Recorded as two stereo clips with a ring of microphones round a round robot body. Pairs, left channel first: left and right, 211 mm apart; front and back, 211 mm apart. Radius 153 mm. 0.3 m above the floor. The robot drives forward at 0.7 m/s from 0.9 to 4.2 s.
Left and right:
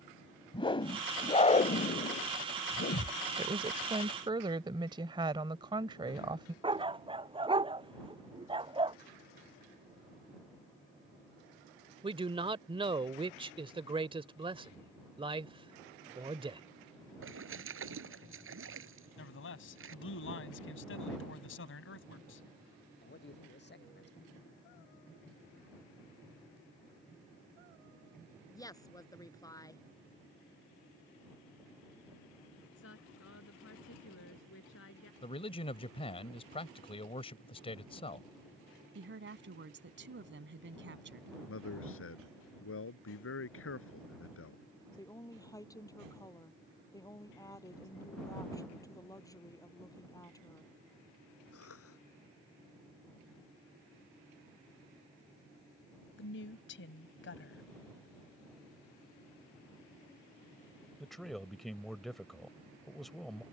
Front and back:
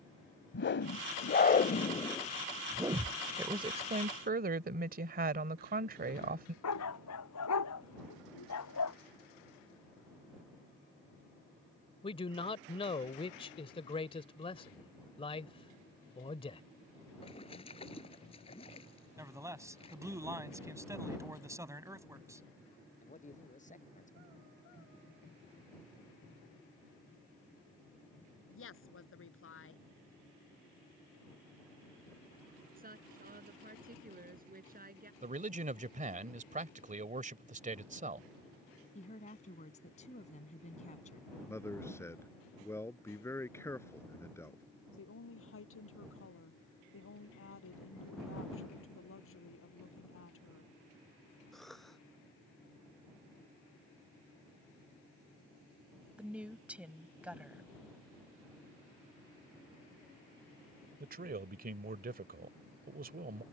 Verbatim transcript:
It was explained further that Mitya had, on the contrary, often... We do not know which is the greatest blessing, life or death. Nevertheless, the blue lines came steadily toward the southern earthworks. And what do you think of the second response? Yes, was the reply. Such are the particulars which I get. The religion of Japan is practically a worship of the state itself. He heard afterwards that two of them had been captured. Mother said, well, be very careful in Adele. They only heightened her color. They only added a new rapture to the luxury of looking at her. The new tin gutter. The trail became more difficult, but was well marked.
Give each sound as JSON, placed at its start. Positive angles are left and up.
{"t": 0.5, "sound": "a whoosh", "azimuth_deg": 25}
{"t": 3.4, "sound": "a woman speaking", "azimuth_deg": -115}
{"t": 6.6, "sound": "a dog barking", "azimuth_deg": -25}
{"t": 12.0, "sound": "a man speaking", "azimuth_deg": -45}
{"t": 17.2, "sound": "a splash", "azimuth_deg": -70}
{"t": 19.2, "sound": "a man speaking", "azimuth_deg": 105}
{"t": 23.0, "sound": "a man speaking", "azimuth_deg": 55}
{"t": 28.5, "sound": "a woman speaking", "azimuth_deg": 15}
{"t": 32.8, "sound": "a woman speaking", "azimuth_deg": 135}
{"t": 35.2, "sound": "a man speaking", "azimuth_deg": 145}
{"t": 39.0, "sound": "a woman speaking", "azimuth_deg": -65}
{"t": 41.5, "sound": "a man speaking", "azimuth_deg": 80}
{"t": 45.0, "sound": "a woman speaking", "azimuth_deg": 15}
{"t": 51.5, "sound": "a cough", "azimuth_deg": 90}
{"t": 56.2, "sound": "a woman speaking", "azimuth_deg": 95}
{"t": 61.0, "sound": "a man speaking", "azimuth_deg": 180}